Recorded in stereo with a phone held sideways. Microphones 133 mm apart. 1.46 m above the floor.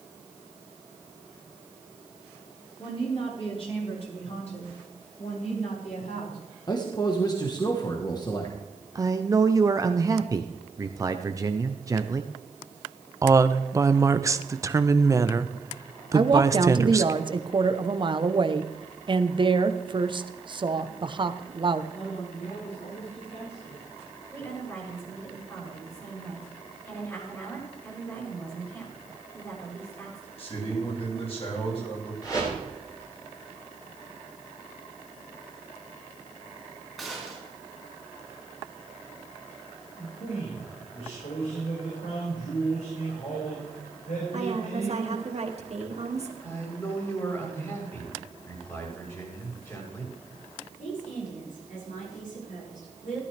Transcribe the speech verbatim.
One need not be a chamber to be haunted. One need not be a hat. I suppose Mister Snowford will select. I know you are unhappy, replied Virginia gently. Awed by Mark's determined manner, the I walked down to the yards a quarter of a mile away, and there first saw the hop loud. Three other wagons immediately followed in the same way, and in half an hour, every wagon was in camp, without the least accident. Sitting within the sounds of the... Queen, disposing of the crown jewels in the hall. I am, as I have the right to be, Hans. I know you are unhappy, replied Virginia gently. These Indians, as might be supposed, live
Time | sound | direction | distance
2.8 | a woman speaking | 40° left (ahead or behind) | 5 m
6.7 | a man speaking | 30° left (ahead or behind) | 1.3 m
8.9 | a man speaking | 25° right (ahead or behind) | 0.7 m
13.2 | a woman speaking | 25° right (ahead or behind) | 0.7 m
16.1 | a woman speaking | 40° right (ahead or behind) | 0.9 m
21.9 | a woman speaking | 55° left (ahead or behind) | 7.5 m
24.3 | a woman speaking | 20° left (ahead or behind) | 7.5 m
30.4 | a man speaking | 50° left (ahead or behind) | 6.5 m
32.2 | a whoosh | 30° left (ahead or behind) | 6 m
37.0 | a gunshot | centre (ahead or behind) | 5 m
40.0 | a man speaking | 75° left (ahead or behind) | 5.5 m
44.3 | a woman speaking | 55° right (ahead or behind) | 2.5 m
46.4 | a man speaking | 20° left (ahead or behind) | 8 m
50.8 | a woman speaking | 85° left | 7 m